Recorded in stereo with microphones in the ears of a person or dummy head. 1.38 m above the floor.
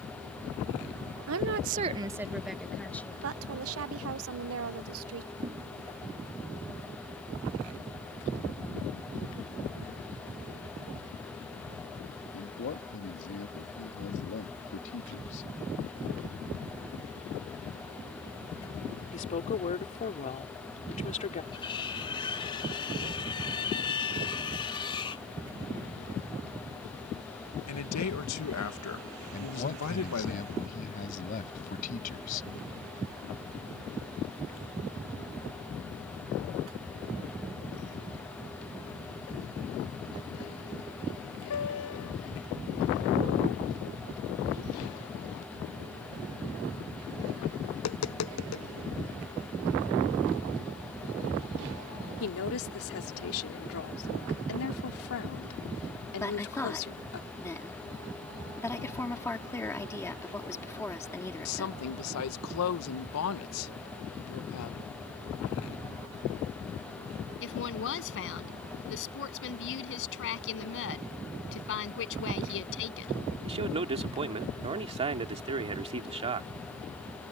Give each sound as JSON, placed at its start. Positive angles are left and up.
{"t": 1.3, "sound": "a woman speaking", "side_deg": -80}
{"t": 3.2, "sound": "a woman speaking", "side_deg": -80}
{"t": 5.4, "sound": "a thud", "side_deg": -25}
{"t": 12.3, "sound": "a man speaking", "side_deg": 60}
{"t": 19.1, "sound": "a woman speaking", "side_deg": 35}
{"t": 21.5, "sound": "cutlery clinking", "side_deg": 20}
{"t": 27.7, "sound": "a man speaking", "side_deg": 80}
{"t": 29.3, "sound": "a man speaking", "side_deg": 40}
{"t": 41.5, "sound": "a piano", "side_deg": 90}
{"t": 47.7, "sound": "tapping", "side_deg": 70}
{"t": 52.2, "sound": "a woman speaking", "side_deg": 75}
{"t": 56.2, "sound": "a woman speaking", "side_deg": 10}
{"t": 61.5, "sound": "a woman speaking", "side_deg": 80}
{"t": 67.4, "sound": "a woman speaking", "side_deg": 60}
{"t": 73.4, "sound": "a man speaking", "side_deg": -35}